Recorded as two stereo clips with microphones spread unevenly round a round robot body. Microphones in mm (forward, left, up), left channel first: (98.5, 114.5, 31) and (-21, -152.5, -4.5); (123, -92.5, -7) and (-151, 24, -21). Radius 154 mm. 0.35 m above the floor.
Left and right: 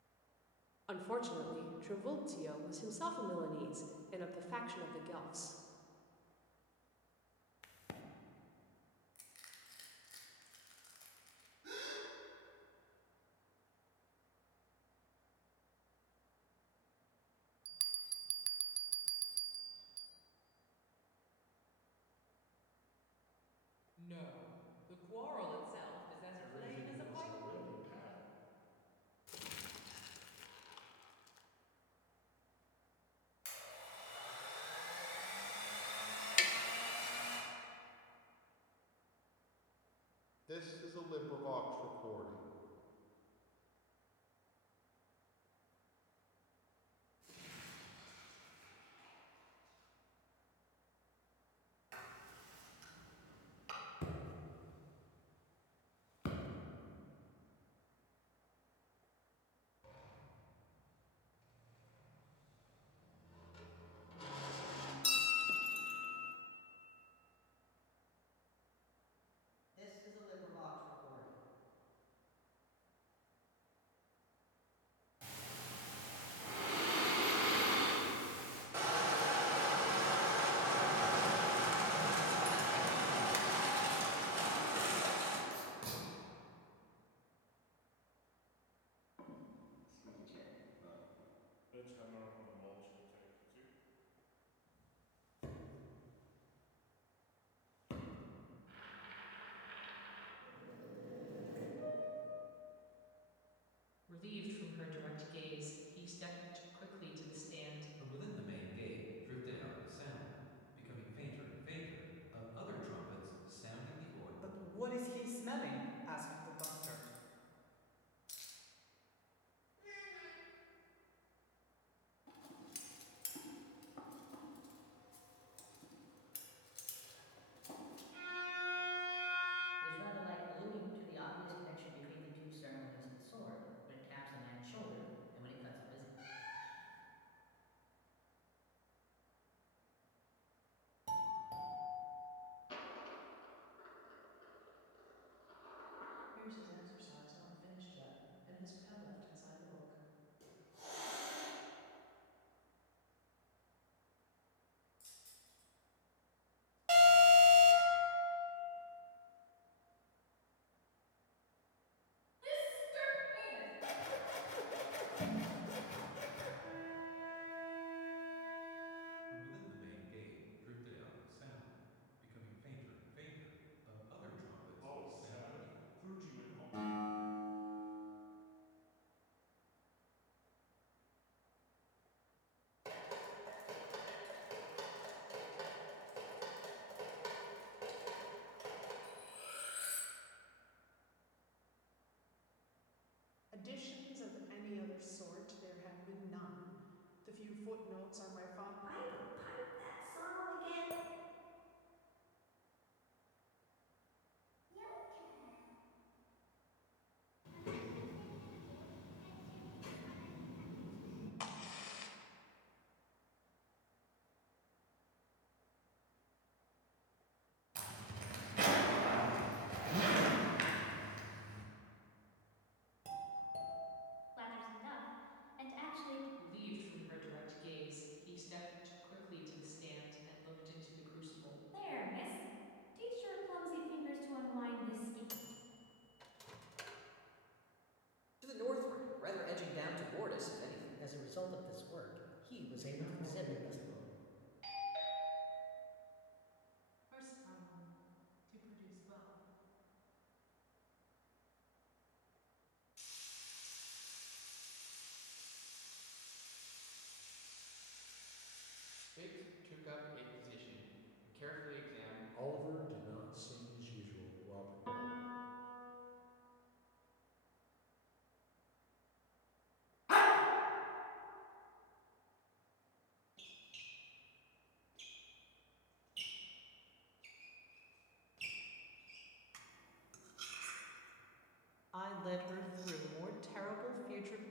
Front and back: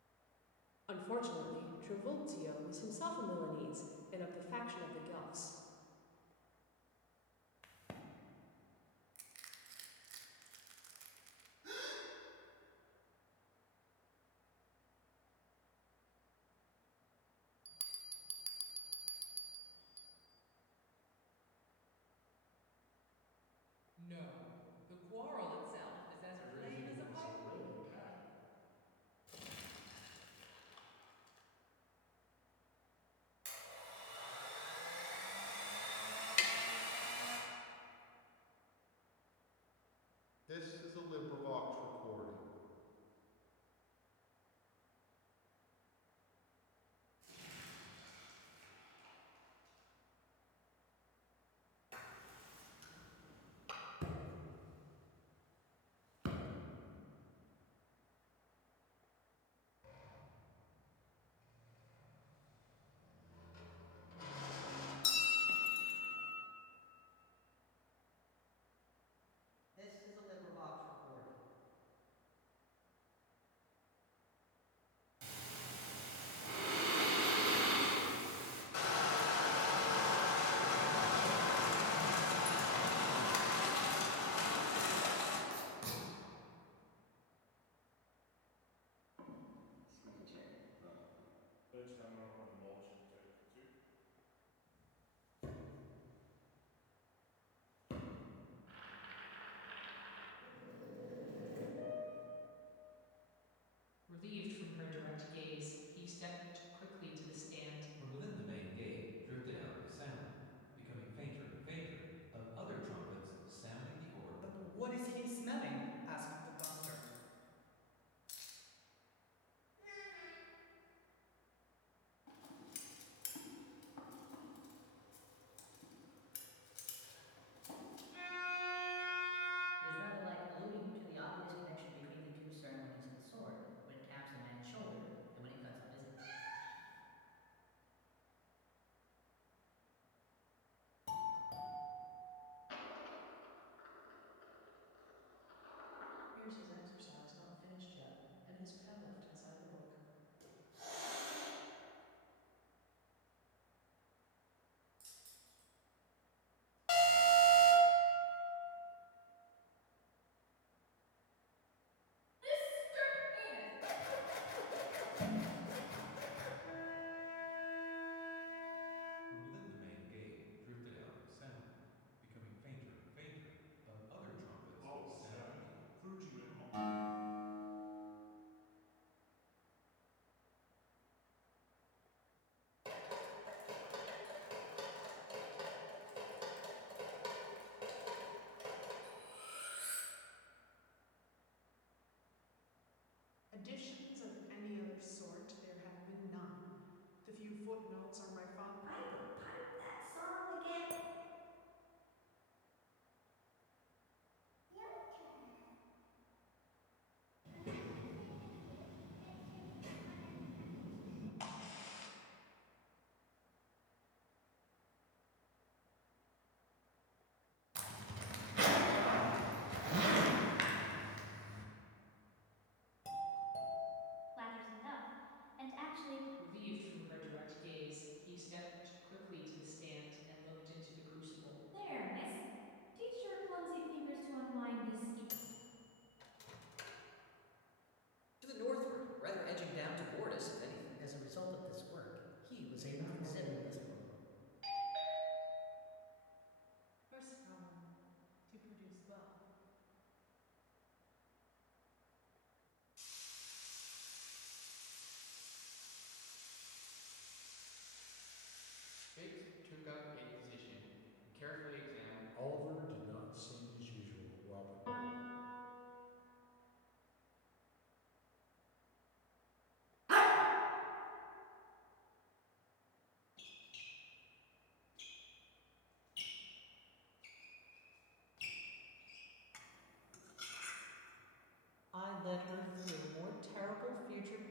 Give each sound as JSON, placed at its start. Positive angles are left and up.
{"t": 0.9, "sound": "a woman speaking", "azimuth_deg": -40, "distance_m": 0.8}
{"t": 7.6, "sound": "a crack", "azimuth_deg": 60, "distance_m": 0.6}
{"t": 9.2, "sound": "crushing", "azimuth_deg": 145, "distance_m": 0.8}
{"t": 11.6, "sound": "a gasp", "azimuth_deg": -165, "distance_m": 1.5}
{"t": 17.6, "sound": "a bell", "azimuth_deg": -130, "distance_m": 0.5}
{"t": 24.0, "sound": "a woman speaking", "azimuth_deg": 130, "distance_m": 1.1}
{"t": 26.4, "sound": "a man speaking", "azimuth_deg": 20, "distance_m": 3.0}
{"t": 29.3, "sound": "crumpling", "azimuth_deg": 50, "distance_m": 0.5}
{"t": 33.5, "sound": "a blender", "azimuth_deg": 105, "distance_m": 2.5}
{"t": 36.4, "sound": "tapping", "azimuth_deg": 20, "distance_m": 0.5}
{"t": 40.5, "sound": "a man speaking", "azimuth_deg": -10, "distance_m": 1.2}
{"t": 47.2, "sound": "crumpling", "azimuth_deg": 160, "distance_m": 2.5}
{"t": 51.9, "sound": "writing", "azimuth_deg": -130, "distance_m": 2.0}
{"t": 54.0, "sound": "hammering", "azimuth_deg": 110, "distance_m": 1.4}
{"t": 59.8, "sound": "a sliding door", "azimuth_deg": 5, "distance_m": 1.1}
{"t": 65.0, "sound": "a bell", "azimuth_deg": -5, "distance_m": 1.1}
{"t": 69.8, "sound": "a man speaking", "azimuth_deg": 75, "distance_m": 3.0}
{"t": 75.2, "sound": "breathing", "azimuth_deg": 165, "distance_m": 1.5}
{"t": 78.7, "sound": "crushing", "azimuth_deg": -40, "distance_m": 1.5}
{"t": 85.5, "sound": "writing", "azimuth_deg": -175, "distance_m": 1.6}
{"t": 89.2, "sound": "a squeak", "azimuth_deg": 115, "distance_m": 1.4}
{"t": 91.7, "sound": "hammering", "azimuth_deg": 40, "distance_m": 2.0}
{"t": 98.7, "sound": "boiling", "azimuth_deg": -165, "distance_m": 1.1}
{"t": 100.4, "sound": "boiling", "azimuth_deg": -160, "distance_m": 3.0}
{"t": 101.8, "sound": "a piano", "azimuth_deg": -90, "distance_m": 2.0}
{"t": 104.1, "sound": "a woman speaking", "azimuth_deg": 15, "distance_m": 2.5}
{"t": 108.0, "sound": "a man speaking", "azimuth_deg": 90, "distance_m": 2.5}
{"t": 114.4, "sound": "a man speaking", "azimuth_deg": -15, "distance_m": 1.3}
{"t": 116.6, "sound": "keys jangling", "azimuth_deg": 0, "distance_m": 1.6}
{"t": 119.8, "sound": "a child speaking", "azimuth_deg": 10, "distance_m": 1.5}
{"t": 122.3, "sound": "scissors", "azimuth_deg": 10, "distance_m": 1.5}
{"t": 128.1, "sound": "a violin", "azimuth_deg": -120, "distance_m": 2.5}
{"t": 129.8, "sound": "a man speaking", "azimuth_deg": 120, "distance_m": 2.0}
{"t": 136.2, "sound": "a cat meowing", "azimuth_deg": 145, "distance_m": 1.4}
{"t": 141.1, "sound": "a doorbell", "azimuth_deg": -65, "distance_m": 1.9}
{"t": 142.7, "sound": "a dropped coin", "azimuth_deg": -5, "distance_m": 1.9}
{"t": 146.3, "sound": "a woman speaking", "azimuth_deg": 160, "distance_m": 3.0}
{"t": 150.4, "sound": "a hiss", "azimuth_deg": 140, "distance_m": 2.5}
{"t": 155.0, "sound": "keys jangling", "azimuth_deg": 130, "distance_m": 3.0}
{"t": 156.9, "sound": "an alarm", "azimuth_deg": -50, "distance_m": 1.9}
{"t": 162.4, "sound": "a shout", "azimuth_deg": -165, "distance_m": 3.0}
{"t": 163.8, "sound": "scissors", "azimuth_deg": 10, "distance_m": 0.9}
{"t": 166.6, "sound": "a flute", "azimuth_deg": -50, "distance_m": 1.2}
{"t": 169.3, "sound": "a man speaking", "azimuth_deg": -150, "distance_m": 1.9}
{"t": 174.8, "sound": "a man speaking", "azimuth_deg": 135, "distance_m": 3.0}
{"t": 176.7, "sound": "a guitar", "azimuth_deg": 150, "distance_m": 3.0}
{"t": 182.8, "sound": "dripping", "azimuth_deg": -160, "distance_m": 1.4}
{"t": 189.0, "sound": "cutlery clinking", "azimuth_deg": 80, "distance_m": 1.6}
{"t": 193.5, "sound": "a woman speaking", "azimuth_deg": -15, "distance_m": 1.4}
{"t": 198.8, "sound": "a woman speaking", "azimuth_deg": -160, "distance_m": 2.0}
{"t": 200.9, "sound": "a clink", "azimuth_deg": 150, "distance_m": 0.6}
{"t": 204.7, "sound": "a child speaking", "azimuth_deg": -165, "distance_m": 2.0}
{"t": 207.4, "sound": "a child speaking", "azimuth_deg": 100, "distance_m": 0.9}
{"t": 211.4, "sound": "a crack", "azimuth_deg": 45, "distance_m": 0.7}
{"t": 217.8, "sound": "a zipper", "azimuth_deg": -165, "distance_m": 1.2}
{"t": 223.1, "sound": "a doorbell", "azimuth_deg": -80, "distance_m": 1.7}
{"t": 224.4, "sound": "a woman speaking", "azimuth_deg": 70, "distance_m": 2.0}
{"t": 226.4, "sound": "a woman speaking", "azimuth_deg": 90, "distance_m": 3.5}
{"t": 231.7, "sound": "a woman speaking", "azimuth_deg": 80, "distance_m": 2.5}
{"t": 235.3, "sound": "a microwave", "azimuth_deg": -35, "distance_m": 0.7}
{"t": 238.4, "sound": "a man speaking", "azimuth_deg": -50, "distance_m": 1.3}
{"t": 241.0, "sound": "a man speaking", "azimuth_deg": -5, "distance_m": 1.3}
{"t": 242.8, "sound": "a man speaking", "azimuth_deg": 130, "distance_m": 2.5}
{"t": 244.6, "sound": "a doorbell", "azimuth_deg": -165, "distance_m": 3.0}
{"t": 247.1, "sound": "a woman speaking", "azimuth_deg": -140, "distance_m": 3.0}
{"t": 253.0, "sound": "frying", "azimuth_deg": 15, "distance_m": 1.3}
{"t": 259.2, "sound": "a man speaking", "azimuth_deg": -70, "distance_m": 1.4}
{"t": 262.3, "sound": "a man speaking", "azimuth_deg": -10, "distance_m": 1.2}
{"t": 264.9, "sound": "a piano", "azimuth_deg": -25, "distance_m": 2.5}
{"t": 270.1, "sound": "a dog barking", "azimuth_deg": 110, "distance_m": 1.1}
{"t": 273.4, "sound": "a squeak", "azimuth_deg": -45, "distance_m": 2.0}
{"t": 279.5, "sound": "cutlery clinking", "azimuth_deg": -110, "distance_m": 0.9}
{"t": 281.9, "sound": "a woman speaking", "azimuth_deg": 175, "distance_m": 0.9}